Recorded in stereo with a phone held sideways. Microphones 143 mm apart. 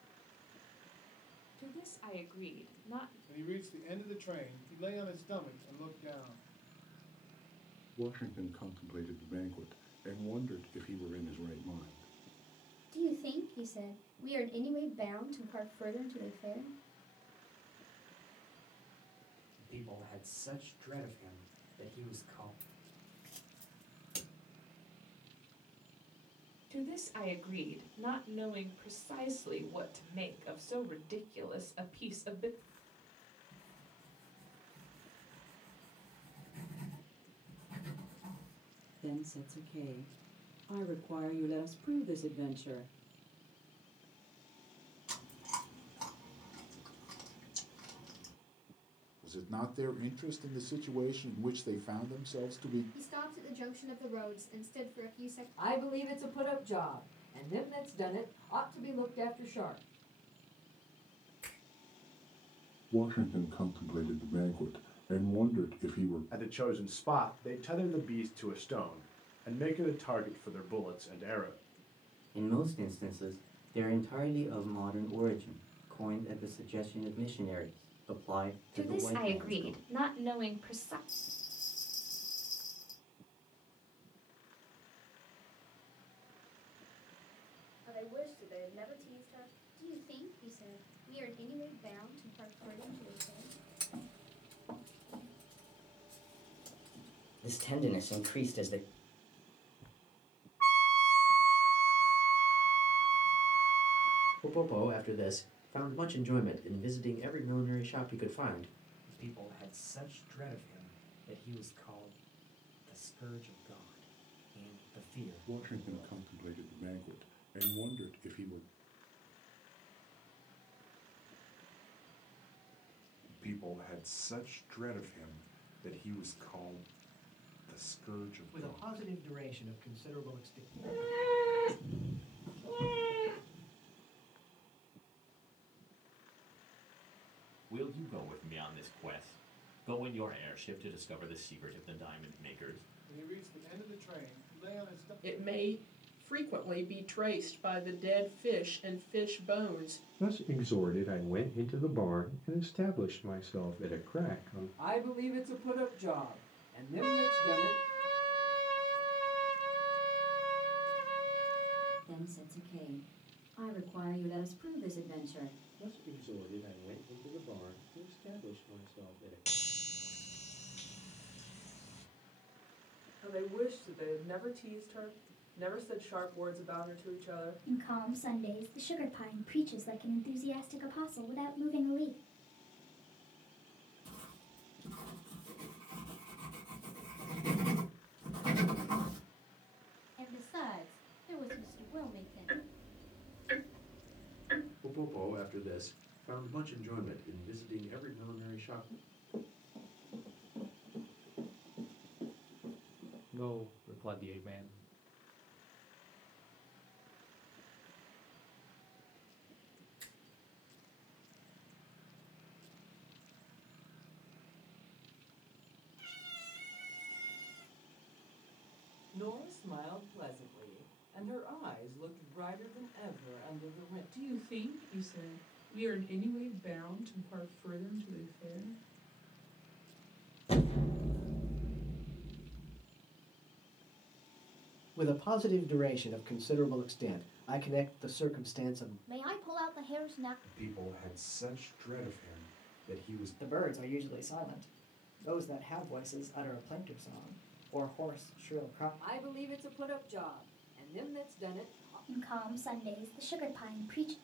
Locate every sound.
1.6 s a woman speaking: 40° left (ahead or behind), 0.7 m
3.3 s a man speaking: 65° left (ahead or behind), 1.0 m
8.0 s a man speaking: 10° left (ahead or behind), 0.9 m
12.9 s a woman speaking: 25° right (ahead or behind), 1.5 m
19.6 s a man speaking: 35° right (ahead or behind), 1.6 m
22.6 s scissors: 10° right (ahead or behind), 2.5 m
26.7 s a woman speaking: 50° right (ahead or behind), 1.6 m
32.6 s writing: 10° right (ahead or behind), 2.5 m
39.0 s a woman speaking: 45° right (ahead or behind), 1.5 m
45.1 s chewing: 5° right (ahead or behind), 2.5 m
49.2 s a man speaking: 30° right (ahead or behind), 0.6 m
52.9 s a woman speaking: 55° right (ahead or behind), 1.9 m
55.6 s a woman speaking: 40° left (ahead or behind), 1.5 m
61.4 s a finger snap: 10° right (ahead or behind), 2.5 m
62.9 s a man speaking: 35° left (ahead or behind), 0.6 m
66.3 s a man speaking: 10° left (ahead or behind), 0.7 m
72.3 s a man speaking: 35° right (ahead or behind), 1.7 m
78.8 s a woman speaking: 5° right (ahead or behind), 1.8 m
81.1 s a bell: 65° left (ahead or behind), 0.9 m
87.8 s a woman speaking: 45° right (ahead or behind), 2 m
89.8 s a woman speaking: 10° left (ahead or behind), 1.7 m
92.6 s scissors: 30° right (ahead or behind), 2 m
97.4 s a man speaking: 45° left (ahead or behind), 0.9 m
98.9 s a whoosh: 40° right (ahead or behind), 0.6 m
100.6 s a trumpet: 20° left (ahead or behind), 0.9 m
104.4 s a man speaking: 60° left (ahead or behind), 1.1 m
109.1 s a man speaking: 5° left (ahead or behind), 1.8 m
115.5 s a man speaking: 70° right (ahead or behind), 0.6 m
117.6 s a microwave: 45° left (ahead or behind), 1.0 m
123.3 s a man speaking: 15° left (ahead or behind), 1.0 m
128.5 s a man speaking: 10° right (ahead or behind), 2.5 m
130.7 s a cat meowing: 5° left (ahead or behind), 2 m
137.7 s a man speaking: 50° right (ahead or behind), 0.9 m
143.1 s a man speaking: 25° right (ahead or behind), 1.9 m
145.2 s a woman speaking: 70° right (ahead or behind), 1.0 m
150.2 s a man speaking: 10° left (ahead or behind), 0.7 m
154.8 s a woman speaking: 60° right (ahead or behind), 1.8 m
157.0 s a trumpet: 40° right (ahead or behind), 2.5 m
162.1 s a woman speaking: 10° right (ahead or behind), 1.4 m
165.8 s a man speaking: 60° right (ahead or behind), 2 m
169.5 s a chime: 50° left (ahead or behind), 0.8 m
173.2 s a woman speaking: 40° right (ahead or behind), 2.5 m
177.7 s a woman speaking: 65° left (ahead or behind), 1.0 m
184.1 s writing: 30° right (ahead or behind), 1.9 m
190.2 s a woman speaking: 25° left (ahead or behind), 1.5 m
191.5 s ticking: 20° right (ahead or behind), 2 m
194.8 s a man speaking: 55° right (ahead or behind), 2.5 m
198.9 s running footsteps: 15° left (ahead or behind), 1.7 m; by 203.2 s 50° right (ahead or behind), 2.5 m
203.3 s a man speaking: 10° right (ahead or behind), 0.7 m
210.0 s a finger snap: 35° right (ahead or behind), 2 m
216.0 s a cat meowing: 25° right (ahead or behind), 1.2 m
219.1 s a woman speaking: 45° right (ahead or behind), 1.5 m
224.1 s a woman speaking: 5° right (ahead or behind), 1.9 m
230.5 s an explosion: 45° left (ahead or behind), 0.7 m
235.0 s a man speaking: 30° left (ahead or behind), 0.9 m
239.1 s a woman speaking: 35° right (ahead or behind), 0.7 m
240.4 s a man speaking: 50° right (ahead or behind), 2 m
243.4 s a man speaking: 55° left (ahead or behind), 0.9 m
249.0 s a woman speaking: 50° right (ahead or behind), 1.1 m
252.1 s a woman speaking: 10° right (ahead or behind), 0.9 m